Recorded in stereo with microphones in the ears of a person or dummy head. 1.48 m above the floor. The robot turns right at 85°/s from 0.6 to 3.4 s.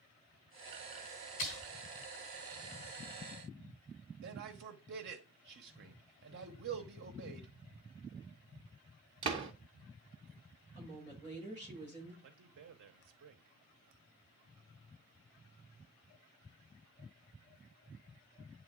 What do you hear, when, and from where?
1.4 s a splash: 25° left (ahead or behind), 1.3 m; by 1.7 s 15° left (ahead or behind), 1.3 m
4.2 s a man speaking: 50° right (ahead or behind), 0.9 m
9.2 s a door slam: 25° right (ahead or behind), 0.7 m
10.8 s a woman speaking: 20° right (ahead or behind), 6 m
12.2 s a man speaking: 60° right (ahead or behind), 0.8 m